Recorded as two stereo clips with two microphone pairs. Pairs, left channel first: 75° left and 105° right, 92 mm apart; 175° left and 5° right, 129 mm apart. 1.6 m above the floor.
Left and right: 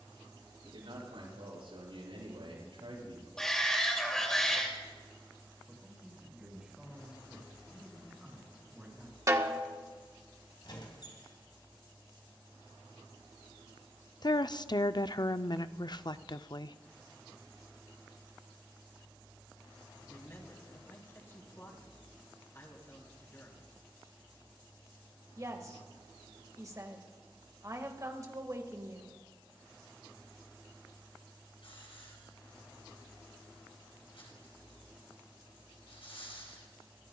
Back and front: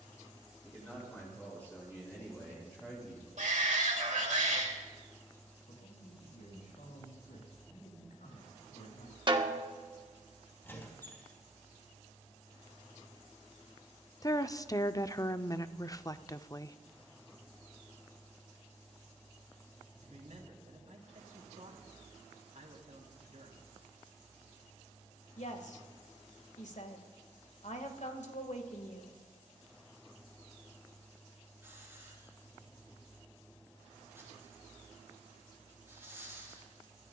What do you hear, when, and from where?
0.6 s a man speaking: 110° right, 6.5 m; by 3.3 s 115° right, 7.5 m
3.4 s a shout: 10° right, 2.5 m
5.7 s a man speaking: 170° left, 6 m
9.3 s a snare drum: 55° right, 1.1 m
10.6 s a squeak: 105° left, 3 m
14.2 s a woman speaking: 110° left, 0.5 m
20.0 s a man speaking: 10° left, 3 m
25.4 s a woman speaking: 165° right, 1.7 m
31.6 s a hiss: 65° left, 4.5 m